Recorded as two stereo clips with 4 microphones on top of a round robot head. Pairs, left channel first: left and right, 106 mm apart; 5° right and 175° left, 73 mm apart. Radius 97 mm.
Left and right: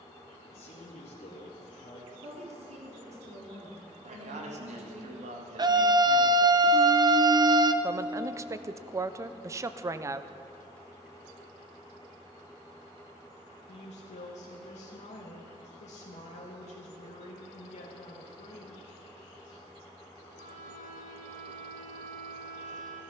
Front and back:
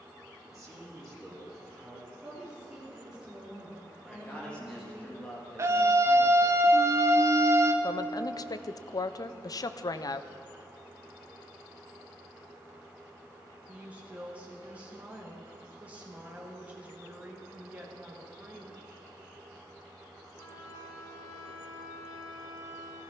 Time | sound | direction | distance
0.4 | a man speaking | 95° left | 3 m
2.2 | a woman speaking | 105° right | 3.5 m
4.0 | a man speaking | 85° right | 1.9 m
5.6 | a scream | 135° right | 1.0 m
7.8 | a woman speaking | 30° right | 0.6 m
13.7 | a woman speaking | 100° left | 1.5 m
20.4 | a violin | 65° right | 1.4 m